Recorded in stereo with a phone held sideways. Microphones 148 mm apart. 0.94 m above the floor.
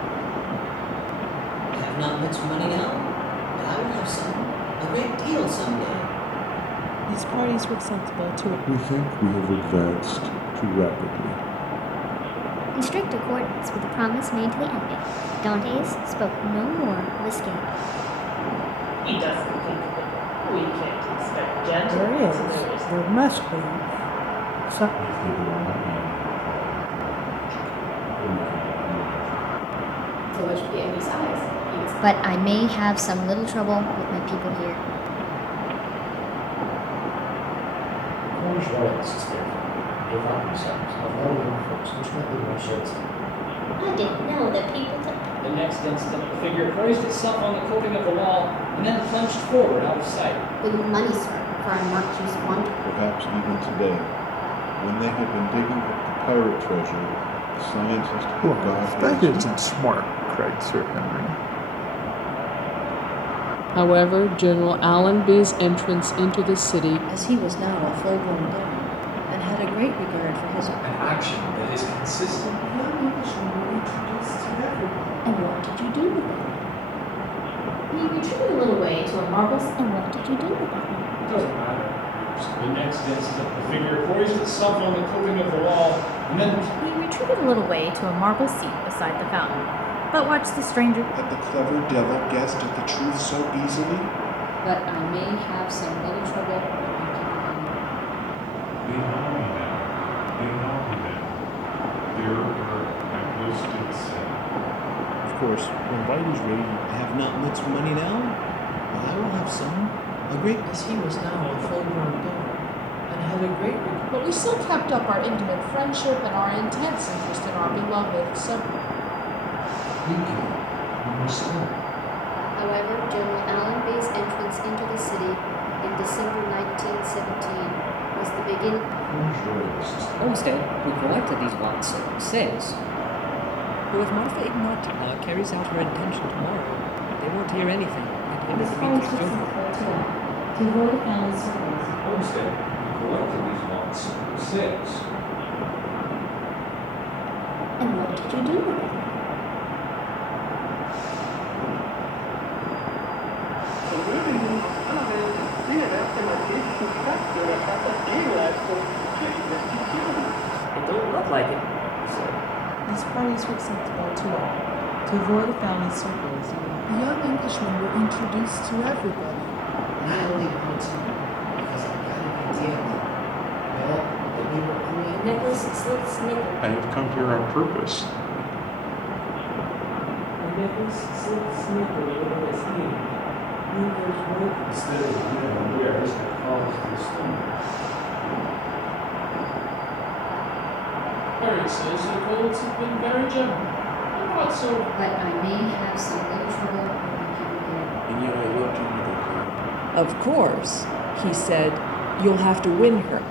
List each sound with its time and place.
1.7 s a man speaking: 35° left (ahead or behind), 4 m
7.1 s a woman speaking: 55° right (ahead or behind), 0.6 m
8.7 s a man speaking: 45° left (ahead or behind), 0.7 m
12.8 s a woman speaking: centre (ahead or behind), 1.0 m
19.0 s a woman speaking: 35° left (ahead or behind), 3 m
21.9 s a man speaking: 15° right (ahead or behind), 0.9 m
25.0 s a man speaking: 80° left, 9.5 m
30.3 s a woman speaking: 40° left (ahead or behind), 7 m
32.0 s a woman speaking: 5° left (ahead or behind), 1.2 m
38.2 s a man speaking: 85° left, 6 m
43.8 s a woman speaking: 50° right (ahead or behind), 4.5 m
45.4 s a man speaking: 90° left, 8.5 m
50.6 s a woman speaking: 30° right (ahead or behind), 3 m
52.9 s a man speaking: 45° left (ahead or behind), 1.3 m
58.4 s a man speaking: 25° right (ahead or behind), 0.7 m
63.8 s a woman speaking: 40° left (ahead or behind), 0.5 m
67.1 s a woman speaking: 70° right (ahead or behind), 1.1 m
70.8 s a man speaking: 25° left (ahead or behind), 5.5 m
72.6 s a woman speaking: 45° left (ahead or behind), 8 m
75.2 s a woman speaking: 75° left (ahead or behind), 2 m
77.9 s a woman speaking: 35° left (ahead or behind), 3 m
79.8 s a woman speaking: 40° right (ahead or behind), 1.4 m
81.2 s a man speaking: 40° left (ahead or behind), 7 m
82.6 s a man speaking: 85° left, 7 m
86.8 s a woman speaking: 15° right (ahead or behind), 1.1 m
91.1 s a man speaking: 65° left (ahead or behind), 1.8 m
94.6 s a woman speaking: 35° left (ahead or behind), 2.5 m
98.8 s a man speaking: 5° left (ahead or behind), 4.5 m
105.2 s a man speaking: 65° left (ahead or behind), 0.7 m
106.9 s a man speaking: 70° left (ahead or behind), 0.7 m
110.7 s a woman speaking: centre (ahead or behind), 3 m
114.1 s a woman speaking: 35° right (ahead or behind), 1.7 m
120.0 s a man speaking: 10° left (ahead or behind), 4 m
122.6 s a woman speaking: 75° left (ahead or behind), 1.8 m
128.9 s a man speaking: 50° left (ahead or behind), 9 m
130.2 s a man speaking: 70° right (ahead or behind), 1.4 m
133.9 s a man speaking: 70° left (ahead or behind), 0.6 m
138.6 s a woman speaking: 55° left (ahead or behind), 1.8 m
142.0 s a man speaking: 50° left (ahead or behind), 5.5 m
147.8 s a woman speaking: 60° right (ahead or behind), 2.5 m
153.8 s a man speaking: 40° right (ahead or behind), 2 m
160.8 s a man speaking: 15° left (ahead or behind), 2.5 m
162.9 s a woman speaking: 20° left (ahead or behind), 1.3 m
166.9 s a woman speaking: 35° right (ahead or behind), 1.2 m
170.0 s a man speaking: 75° left (ahead or behind), 6.5 m
175.1 s a woman speaking: 5° right (ahead or behind), 3.5 m
176.6 s a man speaking: 5° right (ahead or behind), 1.9 m
180.4 s a woman speaking: 80° left, 2.5 m
184.7 s a man speaking: 35° left (ahead or behind), 6.5 m
191.4 s a woman speaking: 60° left (ahead or behind), 4.5 m
195.0 s a woman speaking: 65° left (ahead or behind), 7 m
198.1 s a woman speaking: 60° right (ahead or behind), 2.5 m
199.9 s a woman speaking: 70° right (ahead or behind), 0.8 m